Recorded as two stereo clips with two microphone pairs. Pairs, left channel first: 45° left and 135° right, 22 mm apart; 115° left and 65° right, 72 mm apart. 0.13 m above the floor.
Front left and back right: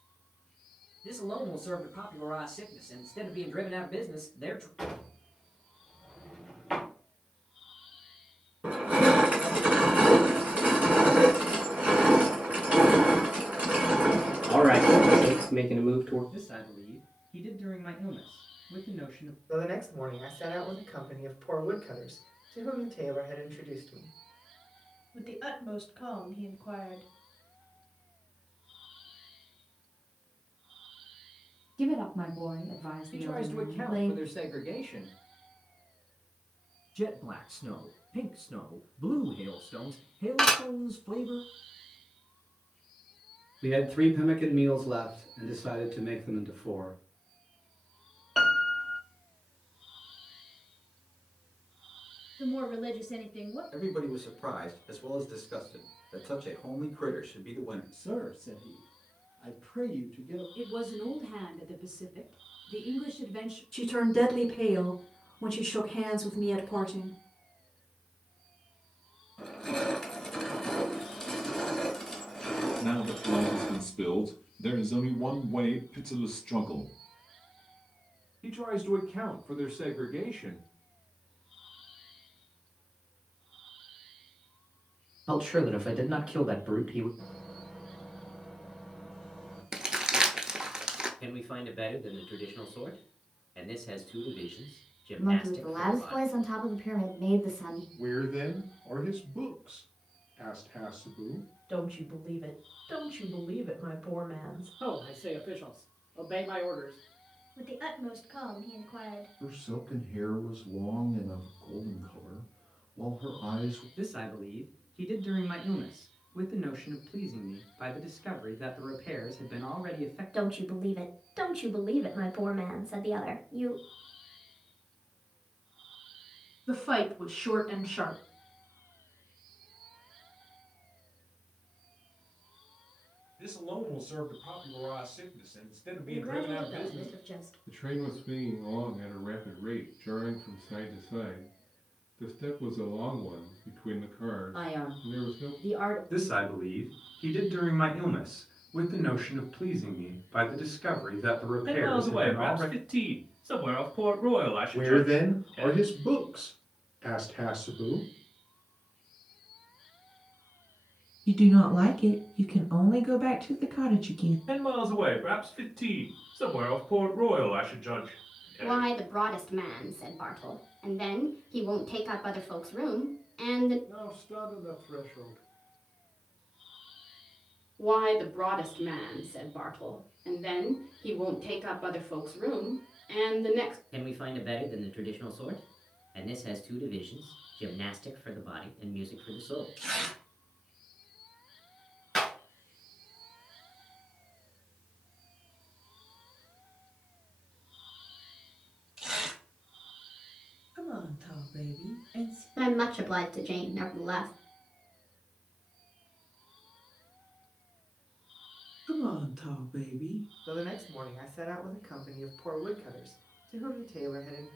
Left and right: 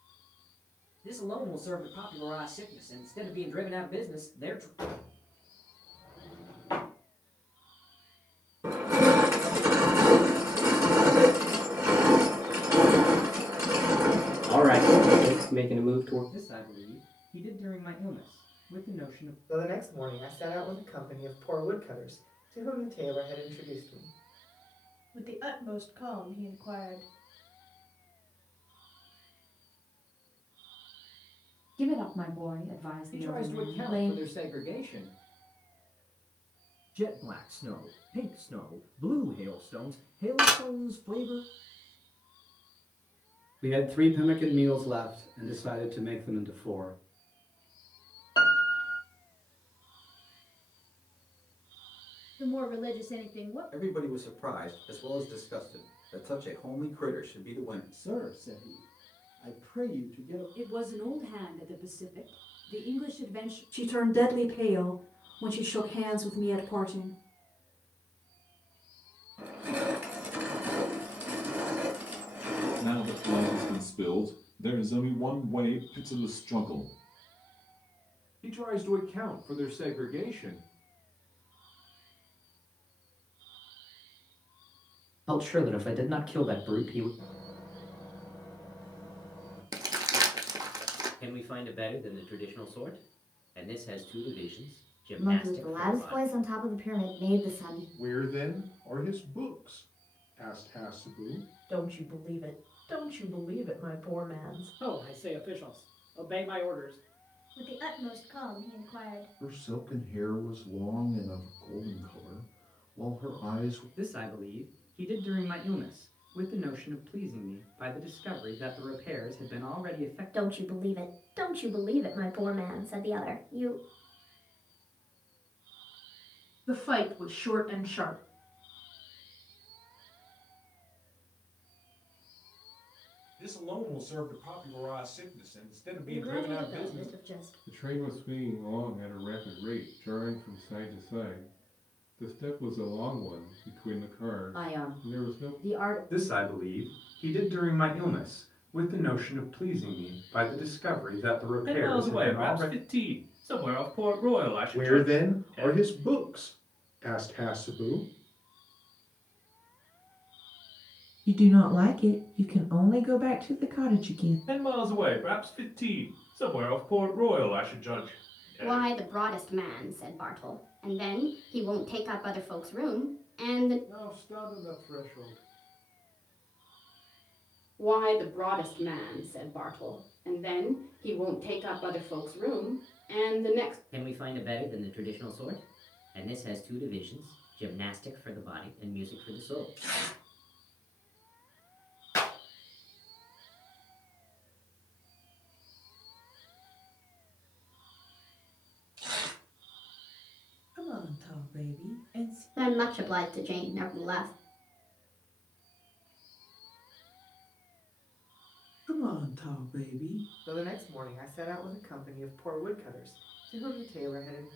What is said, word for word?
This alone will serve to popularize sickness, and instead of being driven out of business, they're... Tr Alright, making a move toward this, I believe, he did during my illness, with the notion of... So the next morning, I set out with a company of poor woodcutters, to whom the tailor had introduced me. With the utmost calm, he inquired, "Give it up, my boy," advised the He tries to account for their segregation. Jet black snow, pink snow, blue hailstones, hailstones flavor. We had three pemmican meals left and decided to make them into four. The more religious anything was. Everybody was surprised, as well as disgusted, that such a homely critter should be the winner. "Sir," said he, "I pray you to get a..." It was an old hand at the Pacific. The English adventure... She turned deadly pale when she shook hands with me at parting. Now that blood has been spilled, there is only one way, pitiless struggle. He tries to account for their segregation. I felt sure that if I did not kill that brute, he would... Can we find a better than the traditional sort? And this has two divisions, gymnastics. The lattice boys on top of the pyramid made the sun. "Where then are his books?" asked Hassebu. "Don't you believe it? Don't you believe it, my poor man?" "Oh, I say, officials, obey my orders." With the utmost calm, he inquired. Her silken hair was long and of golden color, while her eyes... This, I believe, he did during my illness, with the notion of pleasing me by the discovery that the repairs had been already effected. "Don't you believe it? Don't you believe it, my poor man?" said the other. "You..." The fight was short and sharp. This alone will serve to popularize sickness, and instead of being driven out of business... The train was swinging along at a rapid rate, jarring from side to side. The step was a long one between the cars. I am. Um, there was no... The art... This, I believe, he did during my illness, with the notion of pleasing me by the discovery that the repairs had been already... fifteen, somewhere off Port Royal, I should... "Where then are his books?" asked Hassebu. "You do not like it, you can only go back to the cottage again." Ten miles away, perhaps fifteen, somewhere off Port Royal, I should judge. "Why, the broadest man," said Bartle. "And then he won't take up other folks' room, and..." "Now stop at the threshold." "Why, the broadest man," said Bartle. "And then he won't take up other folks' room, and the next..." Can we find a better than the traditional sort? And this has two divisions, gymnastic for the body and music for the soul. Baby, and I'm much obliged to Jane, nevertheless. "Come on, tall baby." So the next morning I set out with a company of poor woodcutters, to whom the tailor had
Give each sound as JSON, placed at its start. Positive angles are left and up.
{"t": 1.0, "sound": "a man speaking", "azimuth_deg": 110, "distance_m": 1.5}
{"t": 4.8, "sound": "a drawer", "azimuth_deg": 135, "distance_m": 1.8}
{"t": 8.6, "sound": "crushing", "azimuth_deg": -115, "distance_m": 1.5}
{"t": 14.5, "sound": "a man speaking", "azimuth_deg": -105, "distance_m": 2.0}
{"t": 16.3, "sound": "a man speaking", "azimuth_deg": 120, "distance_m": 2.5}
{"t": 19.5, "sound": "a man speaking", "azimuth_deg": 140, "distance_m": 2.5}
{"t": 25.1, "sound": "a woman speaking", "azimuth_deg": -25, "distance_m": 1.2}
{"t": 31.8, "sound": "a woman speaking", "azimuth_deg": -175, "distance_m": 1.4}
{"t": 33.1, "sound": "a man speaking", "azimuth_deg": 125, "distance_m": 1.9}
{"t": 37.0, "sound": "a man speaking", "azimuth_deg": -35, "distance_m": 1.7}
{"t": 40.4, "sound": "dishes clattering", "azimuth_deg": 0, "distance_m": 0.8}
{"t": 43.6, "sound": "a man speaking", "azimuth_deg": -120, "distance_m": 2.0}
{"t": 48.4, "sound": "a piano", "azimuth_deg": 135, "distance_m": 0.9}
{"t": 52.4, "sound": "a woman speaking", "azimuth_deg": 120, "distance_m": 2.0}
{"t": 53.7, "sound": "a man speaking", "azimuth_deg": 120, "distance_m": 1.6}
{"t": 57.9, "sound": "a man speaking", "azimuth_deg": 105, "distance_m": 2.5}
{"t": 60.5, "sound": "a woman speaking", "azimuth_deg": -85, "distance_m": 1.4}
{"t": 63.7, "sound": "a woman speaking", "azimuth_deg": 105, "distance_m": 1.8}
{"t": 69.4, "sound": "crushing", "azimuth_deg": -15, "distance_m": 1.3}
{"t": 72.8, "sound": "a man speaking", "azimuth_deg": 105, "distance_m": 2.0}
{"t": 78.4, "sound": "a man speaking", "azimuth_deg": -135, "distance_m": 1.3}
{"t": 85.3, "sound": "a man speaking", "azimuth_deg": -145, "distance_m": 1.4}
{"t": 87.2, "sound": "a microwave", "azimuth_deg": 125, "distance_m": 1.8}
{"t": 89.7, "sound": "crumpling", "azimuth_deg": -70, "distance_m": 0.5}
{"t": 91.2, "sound": "a man speaking", "azimuth_deg": 90, "distance_m": 1.2}
{"t": 95.2, "sound": "a woman speaking", "azimuth_deg": -60, "distance_m": 1.1}
{"t": 98.0, "sound": "a man speaking", "azimuth_deg": 175, "distance_m": 2.0}
{"t": 101.7, "sound": "a woman speaking", "azimuth_deg": -135, "distance_m": 2.0}
{"t": 104.8, "sound": "a man speaking", "azimuth_deg": -170, "distance_m": 1.7}
{"t": 107.6, "sound": "a woman speaking", "azimuth_deg": -165, "distance_m": 1.8}
{"t": 109.4, "sound": "a man speaking", "azimuth_deg": 175, "distance_m": 1.5}
{"t": 114.0, "sound": "a man speaking", "azimuth_deg": -95, "distance_m": 1.1}
{"t": 120.3, "sound": "a woman speaking", "azimuth_deg": -90, "distance_m": 1.1}
{"t": 126.7, "sound": "a woman speaking", "azimuth_deg": 90, "distance_m": 1.6}
{"t": 133.4, "sound": "a man speaking", "azimuth_deg": -135, "distance_m": 1.9}
{"t": 136.1, "sound": "a woman speaking", "azimuth_deg": 110, "distance_m": 1.5}
{"t": 137.7, "sound": "a man speaking", "azimuth_deg": 115, "distance_m": 2.5}
{"t": 144.5, "sound": "a man speaking", "azimuth_deg": 130, "distance_m": 2.0}
{"t": 146.1, "sound": "a man speaking", "azimuth_deg": 155, "distance_m": 1.9}
{"t": 151.7, "sound": "a man speaking", "azimuth_deg": -120, "distance_m": 1.5}
{"t": 154.7, "sound": "a man speaking", "azimuth_deg": 180, "distance_m": 1.3}
{"t": 161.3, "sound": "a woman speaking", "azimuth_deg": -40, "distance_m": 1.7}
{"t": 164.5, "sound": "a man speaking", "azimuth_deg": 135, "distance_m": 1.9}
{"t": 168.6, "sound": "a woman speaking", "azimuth_deg": 25, "distance_m": 1.0}
{"t": 173.9, "sound": "a man speaking", "azimuth_deg": 115, "distance_m": 2.5}
{"t": 177.8, "sound": "a woman speaking", "azimuth_deg": 160, "distance_m": 2.0}
{"t": 183.9, "sound": "a man speaking", "azimuth_deg": -65, "distance_m": 1.2}
{"t": 189.8, "sound": "tearing paper", "azimuth_deg": 115, "distance_m": 2.0}
{"t": 192.2, "sound": "a clap", "azimuth_deg": 115, "distance_m": 1.8}
{"t": 199.0, "sound": "tearing paper", "azimuth_deg": -60, "distance_m": 0.7}
{"t": 200.8, "sound": "a woman speaking", "azimuth_deg": -130, "distance_m": 1.9}
{"t": 202.6, "sound": "a woman speaking", "azimuth_deg": -90, "distance_m": 1.3}
{"t": 208.9, "sound": "a woman speaking", "azimuth_deg": 165, "distance_m": 1.7}
{"t": 210.5, "sound": "a man speaking", "azimuth_deg": 160, "distance_m": 1.2}